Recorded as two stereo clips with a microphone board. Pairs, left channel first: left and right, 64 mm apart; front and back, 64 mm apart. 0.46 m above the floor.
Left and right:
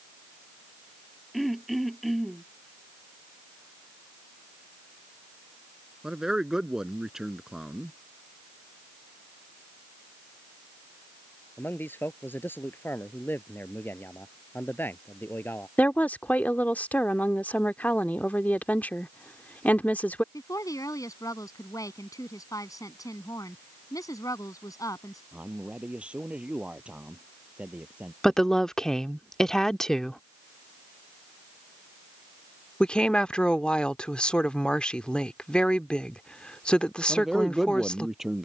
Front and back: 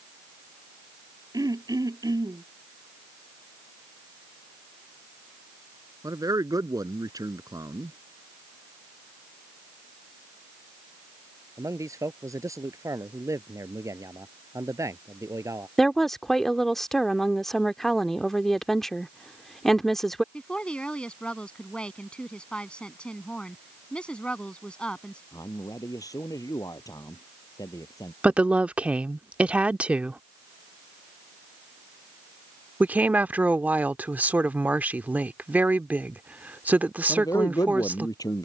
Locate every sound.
1.3 s throat clearing: straight behind
6.0 s a man speaking: 170° right
11.6 s a man speaking: 150° left
15.8 s a woman speaking: 80° left
20.3 s a woman speaking: 70° left
25.3 s a man speaking: 20° right
28.2 s a woman speaking: 155° left
32.8 s a woman speaking: 150° left
37.1 s a man speaking: 5° right